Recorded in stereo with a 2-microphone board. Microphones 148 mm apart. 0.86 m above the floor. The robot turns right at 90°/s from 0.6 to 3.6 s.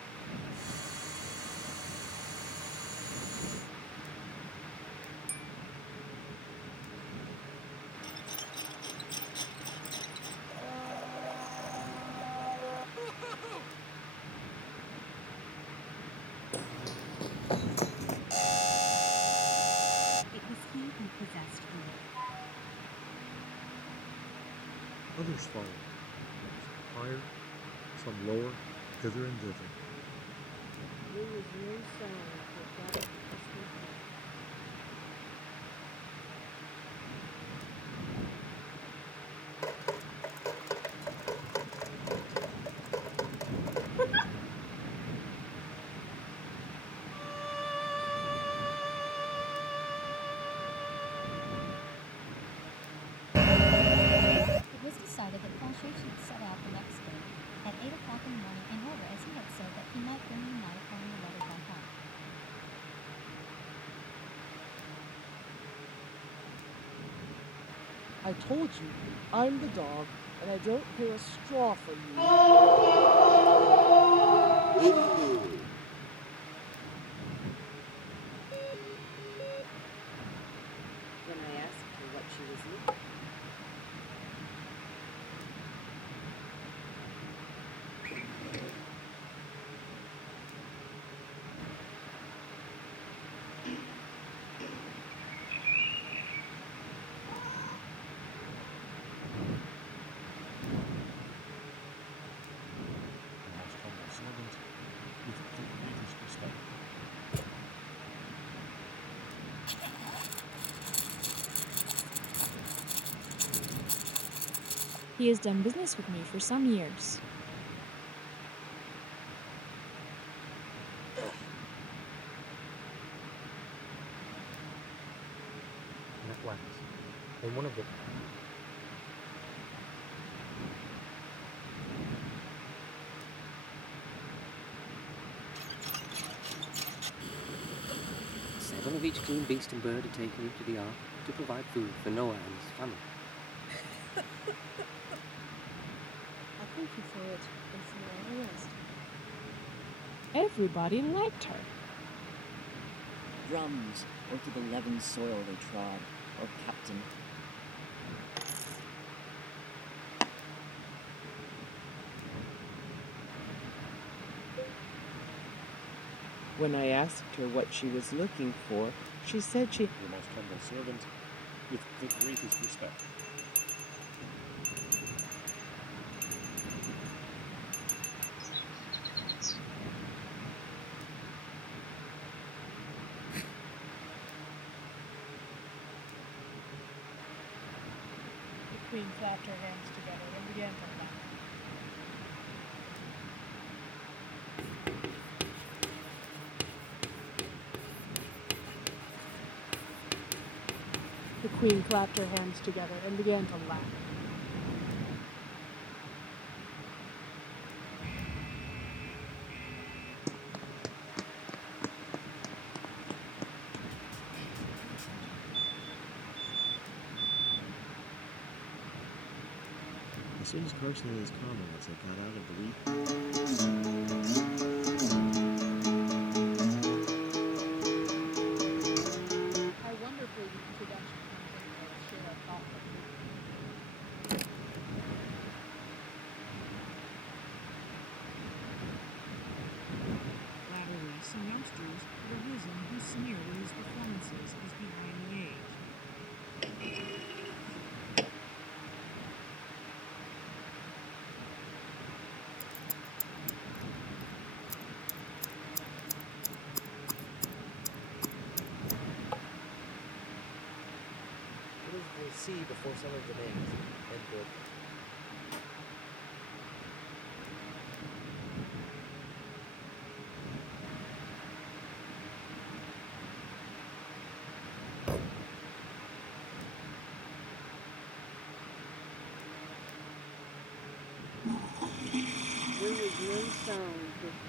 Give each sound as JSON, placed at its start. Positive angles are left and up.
{"t": 5.3, "sound": "a bell", "side_deg": 15}
{"t": 8.0, "sound": "a squeak", "side_deg": 30}
{"t": 10.5, "sound": "a blender", "side_deg": -15}
{"t": 13.0, "sound": "laughter", "side_deg": 5}
{"t": 16.5, "sound": "running footsteps", "side_deg": 15}
{"t": 18.3, "sound": "a buzzer", "side_deg": 55}
{"t": 20.3, "sound": "a woman speaking", "side_deg": 80}
{"t": 22.1, "sound": "a flute", "side_deg": -5}
{"t": 25.2, "sound": "a man speaking", "side_deg": 20}
{"t": 31.1, "sound": "a woman speaking", "side_deg": 30}
{"t": 32.9, "sound": "tearing paper", "side_deg": -55}
{"t": 39.6, "sound": "dripping", "side_deg": 20}
{"t": 44.0, "sound": "a giggle", "side_deg": 15}
{"t": 47.1, "sound": "a violin", "side_deg": 0}
{"t": 53.4, "sound": "an alarm", "side_deg": -20}
{"t": 54.7, "sound": "a woman speaking", "side_deg": 40}
{"t": 61.4, "sound": "dishes clattering", "side_deg": 40}
{"t": 68.2, "sound": "a woman speaking", "side_deg": -40}
{"t": 72.2, "sound": "a scream", "side_deg": 75}
{"t": 74.7, "sound": "a blender", "side_deg": -40}
{"t": 78.5, "sound": "a doorbell", "side_deg": 45}
{"t": 81.2, "sound": "a woman speaking", "side_deg": 70}
{"t": 82.9, "sound": "tapping", "side_deg": 30}
{"t": 88.0, "sound": "a drawer", "side_deg": 70}
{"t": 93.6, "sound": "ticking", "side_deg": 60}
{"t": 95.1, "sound": "a bird", "side_deg": -40}
{"t": 97.3, "sound": "a cat meowing", "side_deg": 45}
{"t": 103.4, "sound": "a man speaking", "side_deg": -50}
{"t": 107.3, "sound": "a thud", "side_deg": 70}
{"t": 109.7, "sound": "a zipper", "side_deg": 40}
{"t": 115.2, "sound": "a woman speaking", "side_deg": -45}
{"t": 121.2, "sound": "a gasp", "side_deg": 5}
{"t": 126.2, "sound": "a man speaking", "side_deg": -25}
{"t": 135.6, "sound": "a squeak", "side_deg": -45}
{"t": 137.2, "sound": "breathing", "side_deg": 40}
{"t": 138.6, "sound": "a man speaking", "side_deg": 0}
{"t": 143.7, "sound": "a giggle", "side_deg": -85}
{"t": 146.6, "sound": "a woman speaking", "side_deg": -40}
{"t": 150.3, "sound": "a woman speaking", "side_deg": 40}
{"t": 153.5, "sound": "a man speaking", "side_deg": -55}
{"t": 158.4, "sound": "a dropped coin", "side_deg": -15}
{"t": 160.2, "sound": "tapping", "side_deg": 15}
{"t": 164.6, "sound": "a cowbell", "side_deg": 65}
{"t": 166.6, "sound": "a woman speaking", "side_deg": 50}
{"t": 170.0, "sound": "a man speaking", "side_deg": -60}
{"t": 172.1, "sound": "a bell", "side_deg": -70}
{"t": 178.4, "sound": "a bird", "side_deg": 20}
{"t": 183.3, "sound": "a whoosh", "side_deg": 70}
{"t": 188.7, "sound": "a woman speaking", "side_deg": -60}
{"t": 194.6, "sound": "writing", "side_deg": -10}
{"t": 201.4, "sound": "a woman speaking", "side_deg": 30}
{"t": 208.0, "sound": "an alarm", "side_deg": 70}
{"t": 210.3, "sound": "running footsteps", "side_deg": -15}
{"t": 213.9, "sound": "a snare drum", "side_deg": 65}
{"t": 215.2, "sound": "a fire alarm", "side_deg": 35}
{"t": 220.4, "sound": "a man speaking", "side_deg": 45}
{"t": 222.9, "sound": "a guitar", "side_deg": 25}
{"t": 229.8, "sound": "a woman speaking", "side_deg": -35}
{"t": 234.2, "sound": "tearing paper", "side_deg": -70}
{"t": 240.7, "sound": "a woman speaking", "side_deg": 65}
{"t": 246.6, "sound": "a clunk", "side_deg": -60}
{"t": 252.6, "sound": "scissors", "side_deg": 20}
{"t": 259.3, "sound": "tapping", "side_deg": 10}
{"t": 261.9, "sound": "a man speaking", "side_deg": 70}
{"t": 265.5, "sound": "a pop", "side_deg": 55}
{"t": 275.1, "sound": "a thud", "side_deg": -10}
{"t": 281.4, "sound": "a toilet flushing", "side_deg": -50}
{"t": 282.8, "sound": "a woman speaking", "side_deg": -25}